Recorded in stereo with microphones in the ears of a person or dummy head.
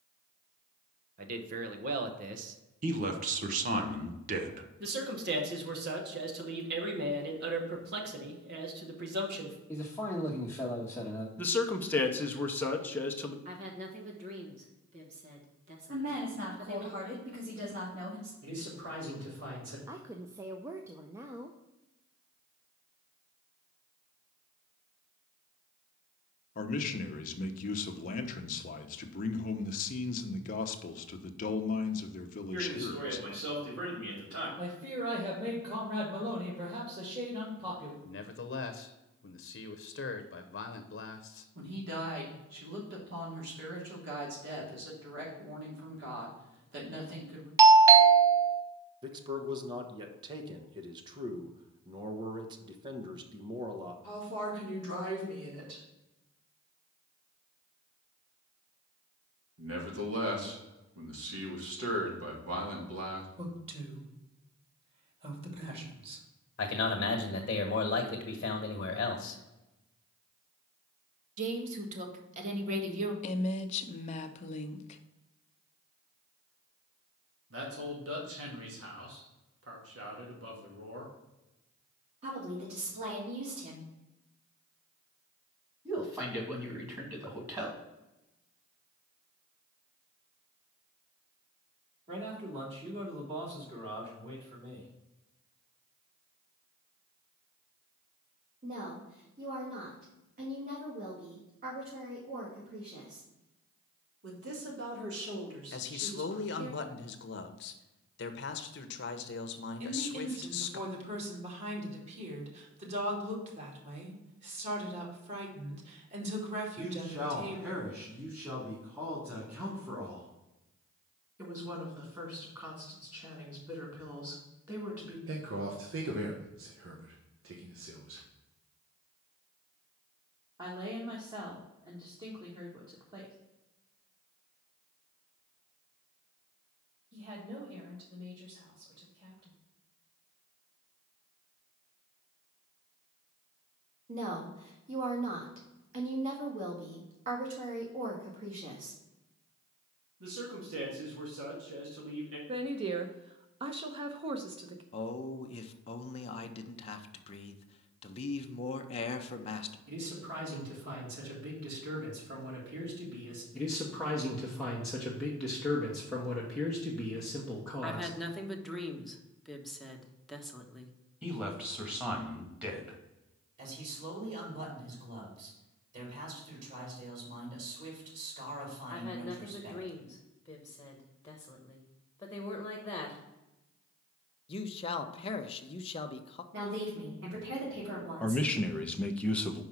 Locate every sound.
1.2 s a man speaking: 50° right (ahead or behind), 0.8 m
2.8 s a man speaking: 45° right (ahead or behind), 0.8 m
4.8 s a man speaking: 60° right (ahead or behind), 1.7 m
9.7 s a man speaking: 10° left (ahead or behind), 1.0 m
11.4 s a man speaking: 15° left (ahead or behind), 0.9 m
13.4 s a woman speaking: 40° right (ahead or behind), 1.2 m
15.9 s a woman speaking: 55° right (ahead or behind), 2 m
18.4 s a man speaking: 70° right (ahead or behind), 3.5 m
19.9 s a woman speaking: 15° right (ahead or behind), 0.5 m
26.6 s a man speaking: 50° left (ahead or behind), 0.9 m
32.5 s a man speaking: 60° right (ahead or behind), 3.5 m
34.6 s a man speaking: 25° right (ahead or behind), 2.0 m
38.0 s a man speaking: 65° left (ahead or behind), 0.8 m
41.5 s a woman speaking: 70° right (ahead or behind), 2.5 m
47.6 s a doorbell: 20° right (ahead or behind), 0.6 m
49.0 s a man speaking: 25° right (ahead or behind), 1.0 m
54.0 s a woman speaking: 70° right (ahead or behind), 4 m
59.6 s a man speaking: 75° right (ahead or behind), 2 m
63.4 s a man speaking: 35° right (ahead or behind), 2.5 m
66.6 s a man speaking: 55° left (ahead or behind), 1.4 m
71.4 s a woman speaking: 40° right (ahead or behind), 1.6 m
73.2 s a woman speaking: 45° left (ahead or behind), 0.8 m
77.5 s a man speaking: 85° right, 1.9 m
82.2 s a woman speaking: 40° right (ahead or behind), 2 m
85.8 s a man speaking: 15° right (ahead or behind), 2.5 m
92.1 s a man speaking: 35° right (ahead or behind), 2.5 m
98.6 s a woman speaking: 50° right (ahead or behind), 2.5 m
104.2 s a woman speaking: 75° right (ahead or behind), 2.5 m
105.7 s a man speaking: 65° left (ahead or behind), 0.9 m
109.8 s a woman speaking: 40° right (ahead or behind), 2.5 m
116.8 s a man speaking: 10° right (ahead or behind), 2 m
121.4 s a woman speaking: 20° right (ahead or behind), 3 m
125.3 s a man speaking: 70° right (ahead or behind), 0.9 m
130.6 s a woman speaking: 25° right (ahead or behind), 1.4 m
137.1 s a woman speaking: 30° right (ahead or behind), 2 m
144.1 s a woman speaking: 45° right (ahead or behind), 1.5 m
150.2 s a man speaking: 85° right, 1.7 m
152.5 s a woman speaking: 35° right (ahead or behind), 0.8 m
154.9 s a man speaking: 35° left (ahead or behind), 0.7 m
159.9 s a man speaking: 65° right (ahead or behind), 3 m
163.5 s a man speaking: 5° left (ahead or behind), 1.0 m
167.8 s a woman speaking: centre (ahead or behind), 1.1 m
171.2 s a man speaking: 10° right (ahead or behind), 1.7 m
173.6 s a man speaking: 45° right (ahead or behind), 3.5 m
178.9 s a woman speaking: 15° left (ahead or behind), 0.9 m
184.5 s a man speaking: 35° left (ahead or behind), 0.7 m
186.5 s a woman speaking: 70° right (ahead or behind), 2.5 m
188.2 s a man speaking: 10° left (ahead or behind), 0.7 m